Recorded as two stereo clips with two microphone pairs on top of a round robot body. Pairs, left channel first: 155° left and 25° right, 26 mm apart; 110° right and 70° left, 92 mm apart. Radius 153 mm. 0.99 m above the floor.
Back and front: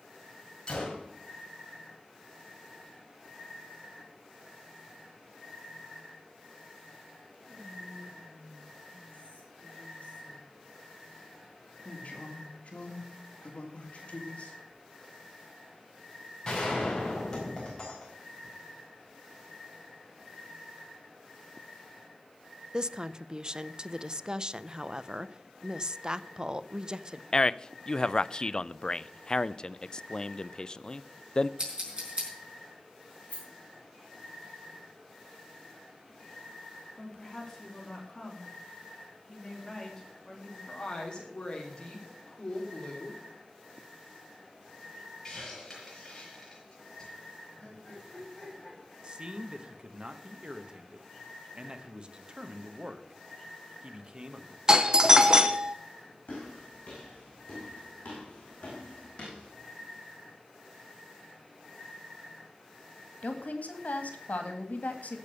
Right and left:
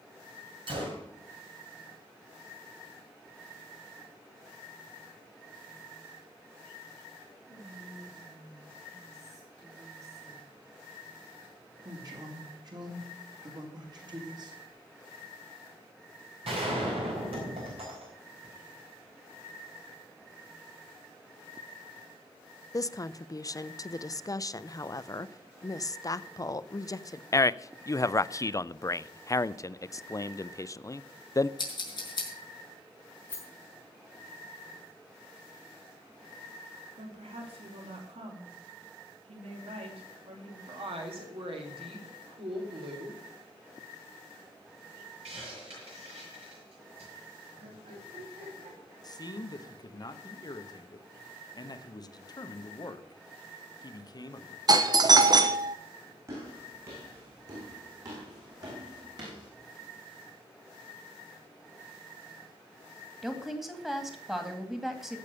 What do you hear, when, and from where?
0.7 s a gunshot: 95° left, 2.0 m
7.5 s whispering: 130° left, 2.5 m
11.8 s a man speaking: 115° left, 3 m
16.4 s a gunshot: 90° left, 4.5 m
22.7 s a woman speaking: 80° right, 0.7 m
27.3 s a man speaking: 145° right, 0.5 m
31.6 s scissors: 70° right, 4.5 m
33.3 s a rattle: 155° left, 0.6 m
37.0 s a woman speaking: 85° left, 2.5 m
40.7 s a woman speaking: 95° left, 3 m
45.2 s a hiss: 85° left, 6 m
47.6 s laughter: 85° left, 8.5 m
49.0 s a man speaking: 75° right, 1.4 m
54.7 s a doorbell: 20° left, 1.3 m
56.3 s footsteps: 125° left, 5 m; by 59.5 s 105° left, 3.5 m
63.2 s a woman speaking: 165° left, 2 m